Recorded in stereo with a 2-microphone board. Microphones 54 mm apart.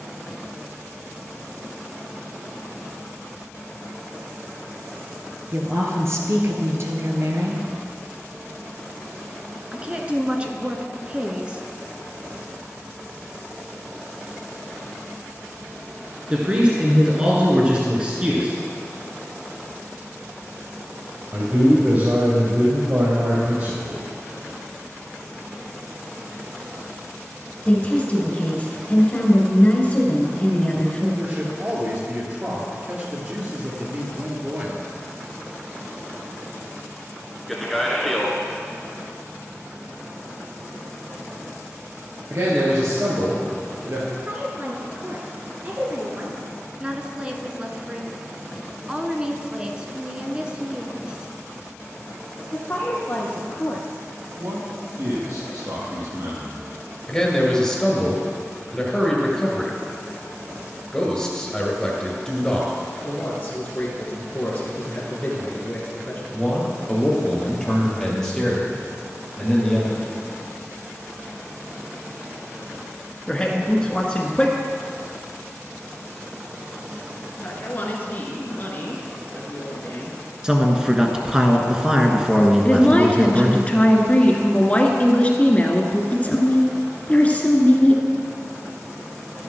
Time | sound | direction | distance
5.5 | a woman speaking | 55° right (ahead or behind) | 2 m
9.7 | a woman speaking | 20° right (ahead or behind) | 1.1 m
16.3 | a man speaking | 20° right (ahead or behind) | 1.8 m
21.3 | a man speaking | 40° right (ahead or behind) | 3.5 m
27.6 | a woman speaking | 25° left (ahead or behind) | 2.0 m
31.2 | a man speaking | 35° right (ahead or behind) | 2.5 m
37.5 | a man speaking | 5° left (ahead or behind) | 1.4 m
42.3 | a man speaking | 50° right (ahead or behind) | 2.5 m
44.1 | a woman speaking | 35° right (ahead or behind) | 1.5 m
46.8 | a woman speaking | 20° right (ahead or behind) | 1.0 m
52.5 | a woman speaking | 30° left (ahead or behind) | 4 m
54.4 | a man speaking | 60° right (ahead or behind) | 4 m
57.1 | a man speaking | 5° left (ahead or behind) | 2.0 m
63.0 | a man speaking | 30° left (ahead or behind) | 2 m
66.3 | a man speaking | 10° left (ahead or behind) | 3.5 m
73.3 | a man speaking | 15° left (ahead or behind) | 1.3 m
77.4 | a man speaking | 35° left (ahead or behind) | 2 m
80.4 | a man speaking | 15° right (ahead or behind) | 1.3 m
82.7 | a woman speaking | 25° left (ahead or behind) | 1.3 m
86.1 | a woman speaking | 25° left (ahead or behind) | 1.6 m